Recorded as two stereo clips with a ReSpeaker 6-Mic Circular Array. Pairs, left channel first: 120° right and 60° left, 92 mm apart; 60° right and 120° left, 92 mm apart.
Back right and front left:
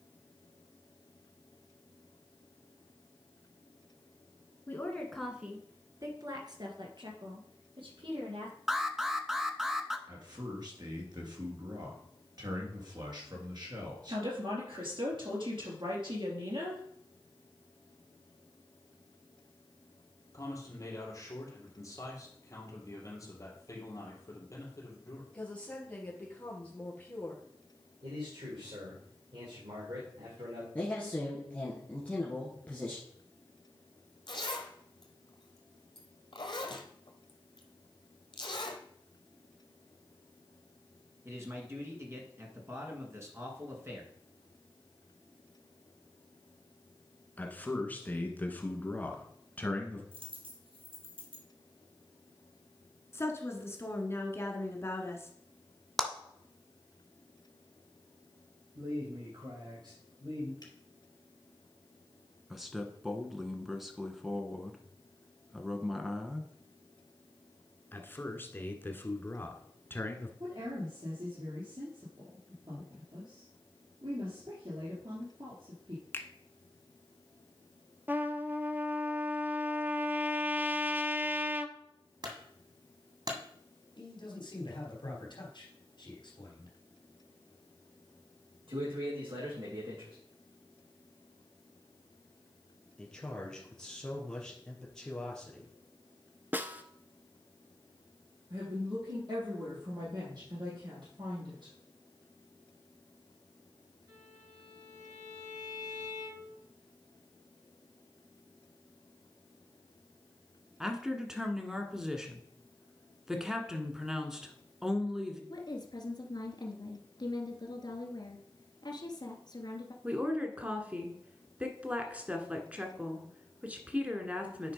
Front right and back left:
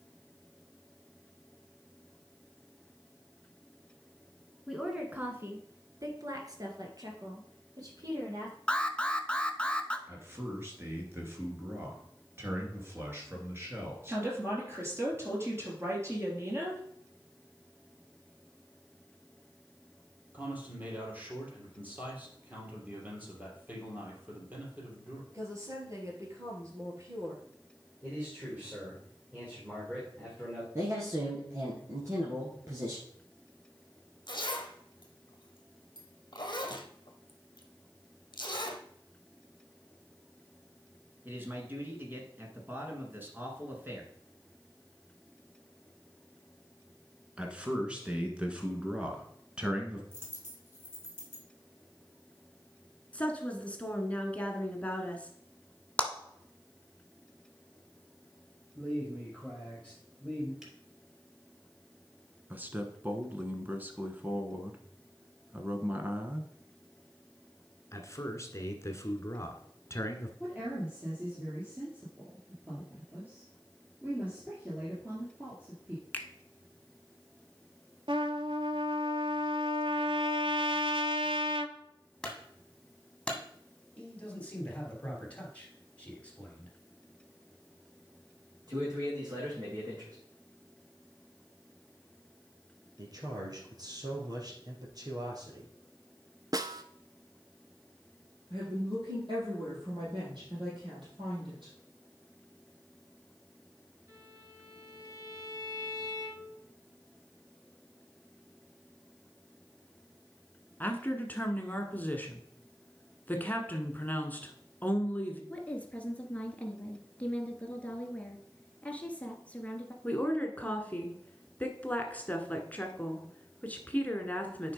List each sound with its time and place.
4.7 s a woman speaking: 150° right, 1.2 m; by 8.6 s 75° left, 4 m
8.7 s an alarm: 10° right, 0.8 m
10.1 s a man speaking: 65° left, 2.5 m
14.1 s a woman speaking: 65° left, 3 m
20.3 s a man speaking: 170° right, 3.5 m
25.3 s a woman speaking: 165° left, 3.5 m
28.0 s a man speaking: 50° left, 4 m
30.8 s a man speaking: 170° left, 2 m
34.3 s a zipper: 95° right, 1.4 m
41.2 s a man speaking: 80° left, 1.7 m
47.4 s a man speaking: 170° right, 1.7 m
50.1 s a dropped coin: 55° left, 1.9 m
53.1 s a woman speaking: 115° right, 1.6 m
56.0 s a clap: 30° right, 1.4 m
58.8 s a man speaking: 45° left, 3.5 m
60.6 s a finger snap: 155° right, 3 m
62.5 s a man speaking: 145° left, 1.0 m
67.9 s a man speaking: 75° right, 1.2 m
70.4 s a woman speaking: 50° left, 2.5 m
76.1 s a finger snap: 95° right, 0.9 m
78.1 s a trumpet: 130° left, 0.5 m
82.2 s a clunk: 25° left, 2 m
84.0 s a man speaking: 130° right, 3 m
88.7 s a man speaking: 80° left, 6 m
93.0 s a man speaking: 160° left, 2.5 m
96.5 s a snare drum: 120° left, 0.6 m
98.5 s a woman speaking: 95° left, 5 m
104.1 s a violin: 90° left, 2.5 m
110.8 s a man speaking: 15° right, 1.2 m
115.5 s a woman speaking: 130° right, 1.6 m
120.0 s a woman speaking: straight ahead, 1.3 m